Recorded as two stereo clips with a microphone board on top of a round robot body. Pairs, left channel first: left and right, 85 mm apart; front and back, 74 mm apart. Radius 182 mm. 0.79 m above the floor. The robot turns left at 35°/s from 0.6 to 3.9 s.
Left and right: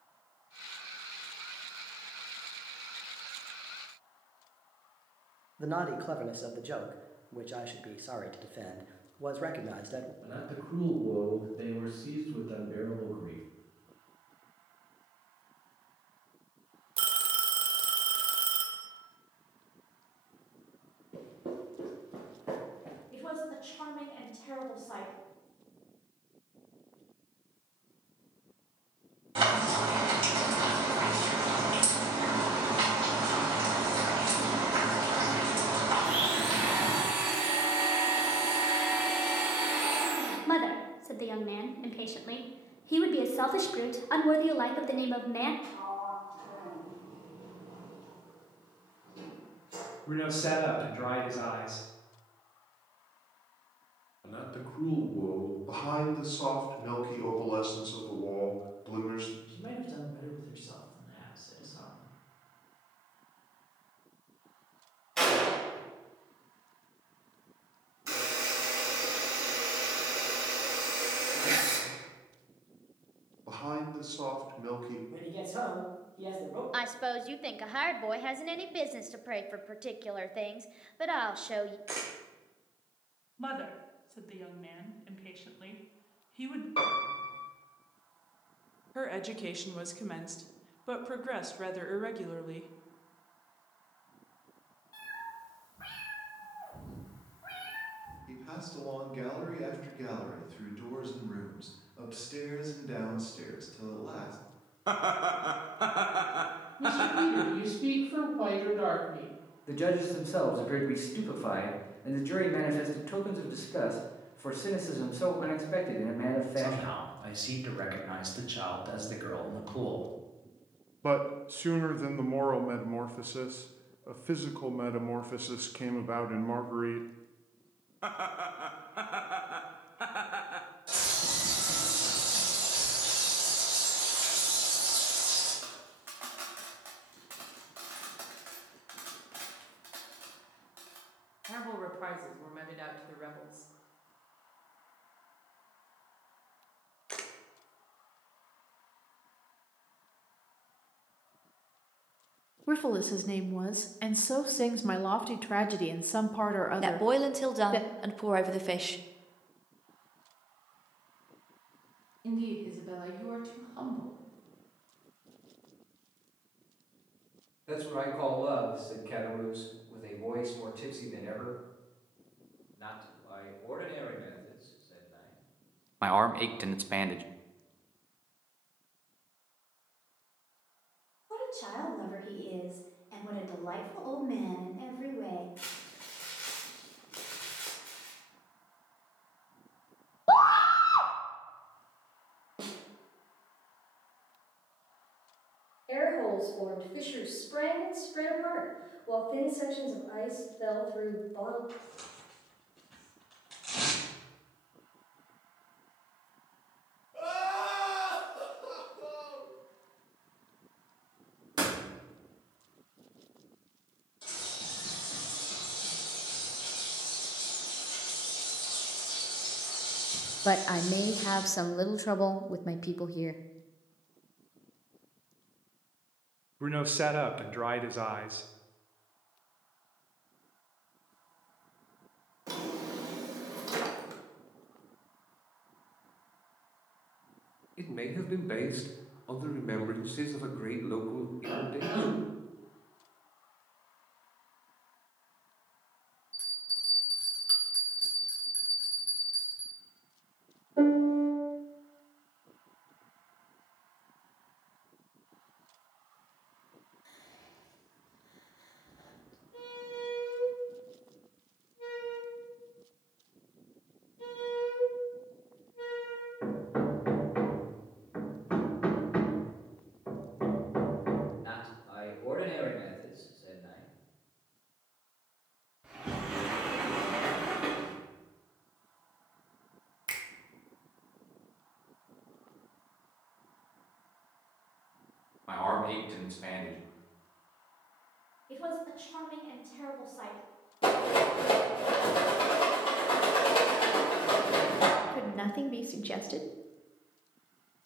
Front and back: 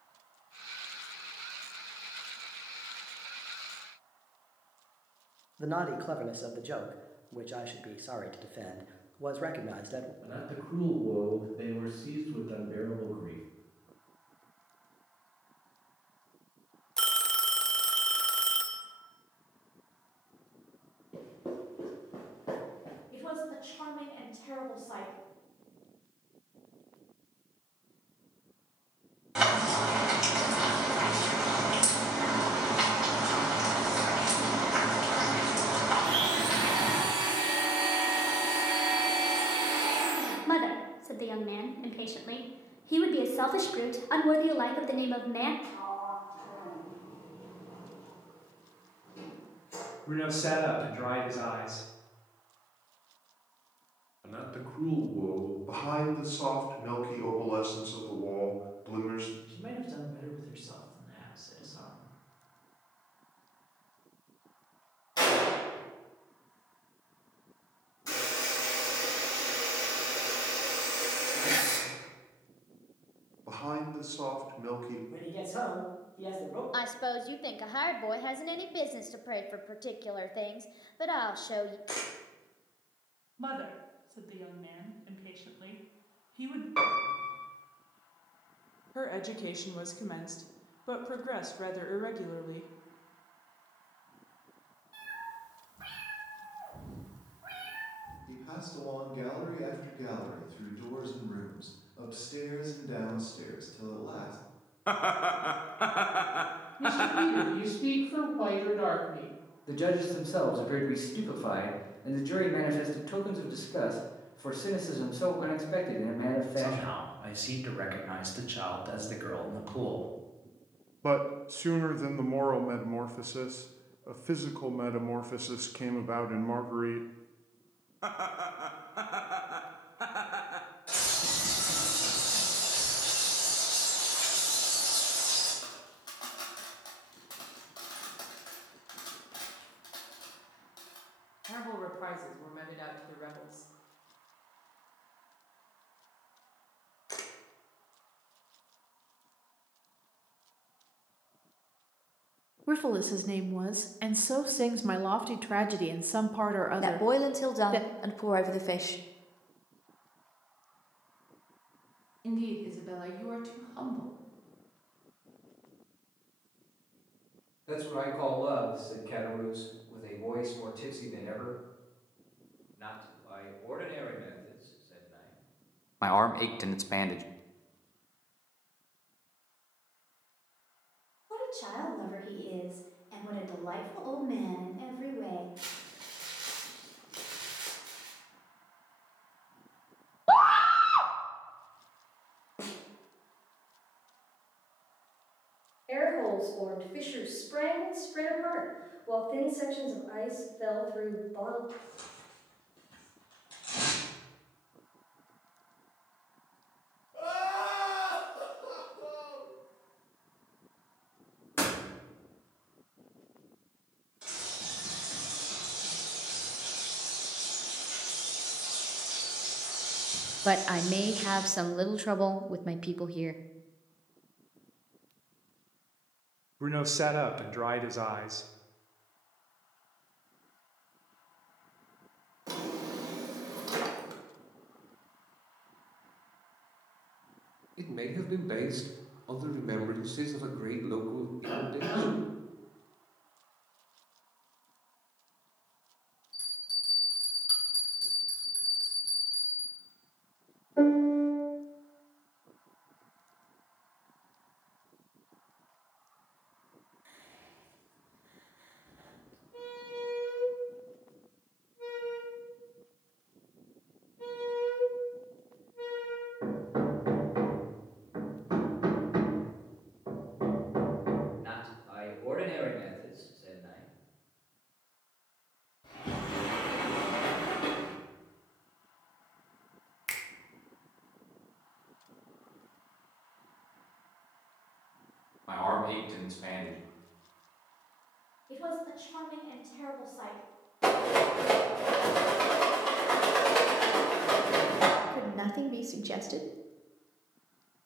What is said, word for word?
The naughty cleverness of the joke, which I should be sorry to defend, was recognized at... And at the cruel woe, they were seized with unbearable grief. It was a charming and terrible sight. Mother, said the young man impatiently, he would be a selfish brute, unworthy alike of the name of man. Bruno sat up and dried his eyes. And at the cruel woe, behind the soft, milky opalescence of the wall, glimmers... You might have done better with yourself than that, citizen. Behind the soft, milky... When he gets home, he has the rope. I suppose you think a hired boy hasn't any business to pray for particular things, but I'll show you... Mother, said the young man impatiently, he would... Her education was commenced, but progressed rather irregularly. He passed along gallery after gallery, through doors and rooms, upstairs and downstairs, till at last... Mister Peter, do you speak for white or dark meat? The judges themselves appeared to be stupefied, and the jury manifested tokens of disgust for cynicism so unexpected in a man of fashion. Somehow, I seem to recognize the child as the girl in the pool. But sooner than the moral metamorphosis, a physical metamorphosis came about in Marguerite. Terrible reprisals were meted out to the rebels. Riffelus his name was, and so sings my lofty tragedy in some part or other. That boil until done, and pour over the fish. Indeed, Isabella, you are too humble. That's what I call love, said Caderousse, with a voice more tipsy than ever. Not by ordinary methods, said Knight. My arm ached in its bandage. What a child lover he is, and what a delightful old man in every way. Air holes formed, fissures sprang and spread apart, while thin sections of ice fell through bottom. But I may have some little trouble with my people here. Bruno sat up and dried his eyes. It may have been based on the remembrances of a great local inundation. My arm ached and expanded. It was a charming and terrible sight. Could nothing be suggested?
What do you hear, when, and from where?
5.6 s a man speaking: 140° right, 0.9 m
10.2 s a man speaking: 135° right, 1.6 m
17.0 s a phone ringing: 80° right, 0.5 m
21.1 s footsteps: 95° right, 1.1 m; by 23.0 s 25° right, 1.8 m
23.1 s a woman speaking: 25° left, 2 m
29.4 s frying: 95° right, 3 m
36.0 s a blender: 160° right, 0.8 m
40.5 s a woman speaking: 40° left, 1.0 m
45.6 s a sliding door: 55° right, 3.5 m
50.1 s a man speaking: 45° left, 2.0 m
54.2 s a man speaking: 110° left, 1.6 m
55.7 s a man speaking: 60° left, 2.0 m
59.5 s a man speaking: 105° left, 2 m
65.2 s a gunshot: 5° left, 2.5 m
68.1 s a buzzer: 40° right, 3 m
73.5 s a man speaking: 130° right, 1.1 m
75.1 s a man speaking: 55° right, 3 m
76.7 s a woman speaking: 10° right, 0.5 m
81.9 s a camera shutter: 30° right, 0.5 m
83.4 s a woman speaking: 170° left, 1.3 m
86.8 s a piano: 90° left, 1.1 m
89.0 s a woman speaking: straight ahead, 0.8 m
94.9 s a cat meowing: 135° left, 0.7 m
98.3 s a man speaking: 5° left, 2 m
104.9 s laughter: 65° right, 0.7 m
106.8 s a woman speaking: 45° right, 2 m
109.7 s a man speaking: 30° left, 1.4 m
116.6 s a man speaking: 120° right, 1.5 m
121.0 s a man speaking: 145° right, 0.6 m
128.0 s laughter: 155° right, 0.9 m
130.9 s a bird: 70° right, 2 m
135.6 s a dropped coin: 25° right, 0.7 m
141.5 s a woman speaking: 20° right, 0.9 m
147.1 s a camera shutter: 15° left, 0.9 m
152.7 s a woman speaking: 140° left, 0.6 m
156.8 s a woman speaking: 5° right, 0.6 m
162.2 s a woman speaking: 90° right, 1.4 m
167.7 s a man speaking: 25° right, 3 m
172.8 s a man speaking: 65° left, 1.9 m
176.0 s a man speaking: 30° right, 0.5 m
181.3 s a woman speaking: 35° left, 2.5 m
185.6 s crumpling: 155° left, 1.0 m
190.3 s a scream: 75° left, 0.5 m
192.6 s a snare drum: 55° right, 0.6 m
195.9 s a woman speaking: 70° left, 2.5 m
201.7 s tearing paper: straight ahead, 2.5 m
207.1 s crying: 5° right, 2 m
211.6 s a door slam: 55° right, 2.5 m
214.2 s a bird: 105° left, 1.6 m
220.4 s a woman speaking: 110° left, 0.5 m
226.6 s a man speaking: 155° right, 0.7 m
232.5 s a drawer: 140° right, 0.8 m
237.8 s a man speaking: 155° left, 0.9 m
241.4 s a cough: 55° right, 2 m
246.3 s a bell: 15° left, 2.5 m
250.8 s a piano: 65° right, 2.5 m
257.1 s whispering: 125° left, 1.0 m
259.5 s a squeak: 75° left, 1.2 m
266.4 s hammering: 165° left, 1.0 m
271.4 s a man speaking: 105° left, 2 m
275.8 s a sliding door: 15° right, 0.6 m
280.1 s a finger snap: 90° right, 1.1 m
285.5 s a man speaking: 20° left, 1.8 m
288.5 s a woman speaking: 20° left, 2 m
290.8 s a rattle: 85° left, 1.7 m
295.1 s a woman speaking: 160° left, 0.9 m